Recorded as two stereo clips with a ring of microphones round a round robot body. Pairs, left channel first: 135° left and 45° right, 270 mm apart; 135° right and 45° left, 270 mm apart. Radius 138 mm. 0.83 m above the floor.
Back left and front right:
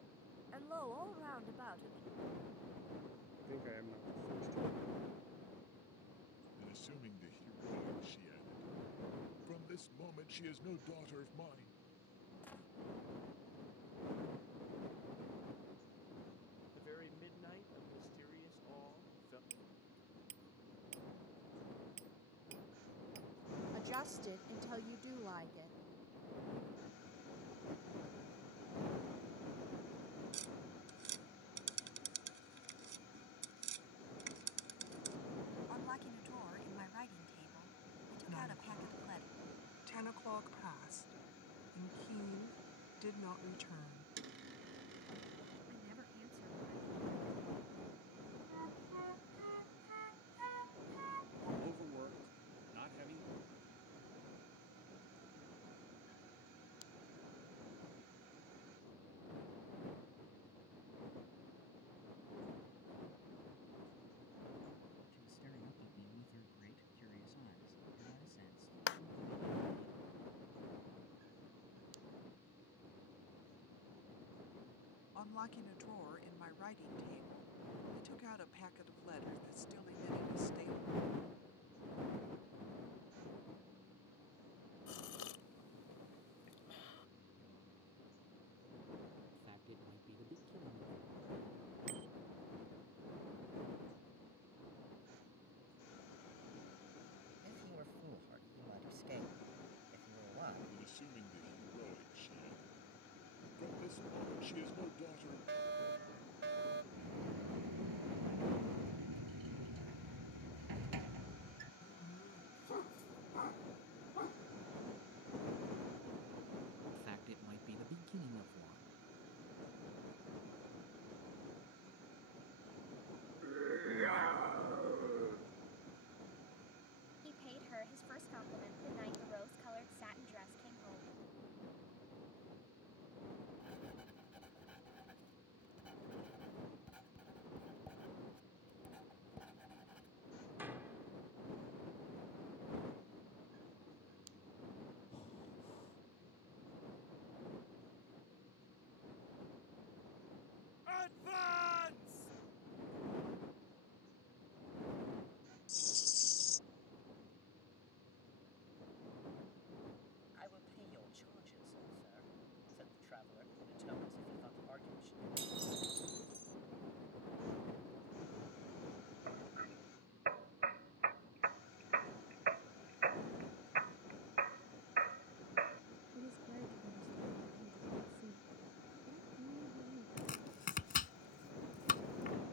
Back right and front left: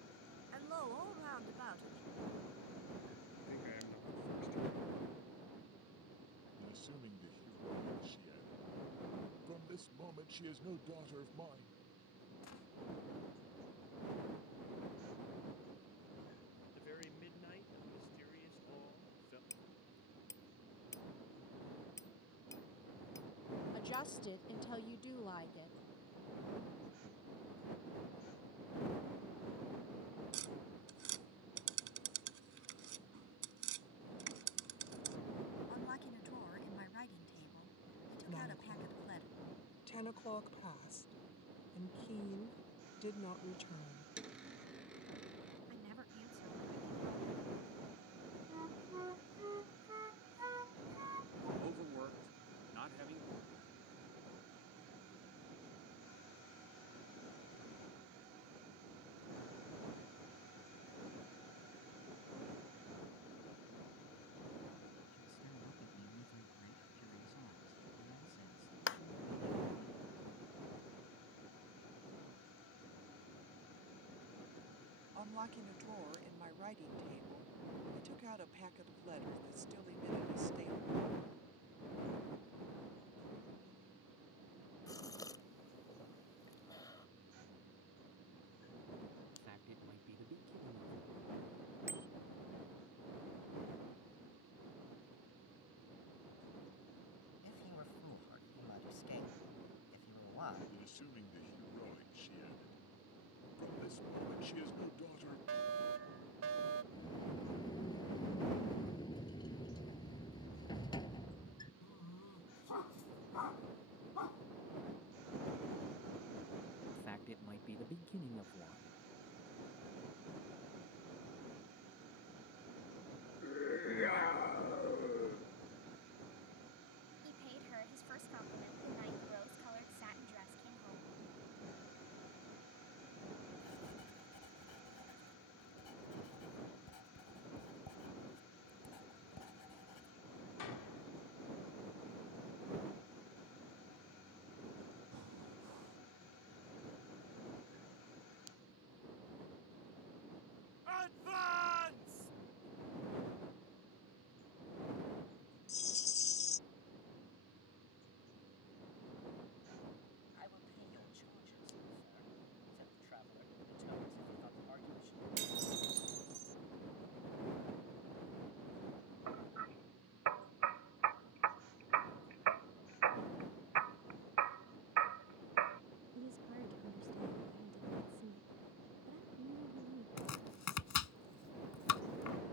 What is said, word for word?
and lo, all round about it. I think I am the first. And assuming the hero, she added, from this moment she is no daughter of mine. The very midnight of mysterious awe felt. Adjust it until you do like it. Unlocking a drawer in my writing table, I took out a packet of letters. Ten o'clock passed, and Keen did not return. I never answered when I overworked, not having. Unlocking a drawer in my writing table, I took out a packet of letters that still emitted a statement. In fact, it might be the big killing. If you were foolhardy, you might escape. If you were wise. And assuming the heroic, she added, from this moment she is no daughter. In fact, it might be the beginning of one. He paid her his first compliment the night the rose-colored satin dress came home.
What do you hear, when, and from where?
0.5 s a woman speaking: 35° left
3.5 s a man speaking: 125° right
6.6 s a man speaking: 110° left
12.4 s a gunshot: 145° right
16.8 s a man speaking: 155° right
19.5 s hammering: 55° right
23.7 s a woman speaking: 95° right
30.3 s tapping: 5° left
35.7 s a woman speaking: 175° left
38.3 s a woman speaking: 155° left
44.2 s a dropped coin: 40° right
45.7 s a woman speaking: 10° left
48.5 s a flute: 35° right
51.6 s a man speaking: 10° left
65.1 s a man speaking: 170° right
68.9 s a clap: straight behind
75.2 s a woman speaking: 105° left
84.9 s a gasp: 145° left
89.3 s a man speaking: 25° left
91.9 s a bicycle bell: 35° right
97.4 s a man speaking: 100° right
100.7 s a man speaking: 165° right
105.5 s a fire alarm: 5° left
106.9 s a sliding door: 60° right
111.8 s a dog barking: 165° right
116.9 s a man speaking: 55° right
123.4 s a scream: 85° right
127.2 s a woman speaking: 50° left
133.6 s writing: 130° right
140.6 s a door slam: 130° right
145.1 s breathing: 65° left
150.9 s a shout: 85° left
155.7 s a rattle: 170° left
160.3 s a man speaking: 135° right
165.4 s dishes clattering: 25° left
169.3 s hammering: 10° left
176.2 s a woman speaking: 10° left
180.2 s chopping: 165° right